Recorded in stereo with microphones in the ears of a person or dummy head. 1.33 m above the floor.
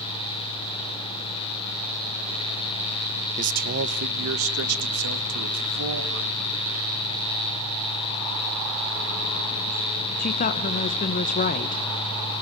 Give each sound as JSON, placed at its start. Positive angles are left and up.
{"t": 3.4, "sound": "a man speaking", "side_deg": -40, "distance_m": 1.1}
{"t": 10.2, "sound": "a woman speaking", "side_deg": 45, "distance_m": 1.4}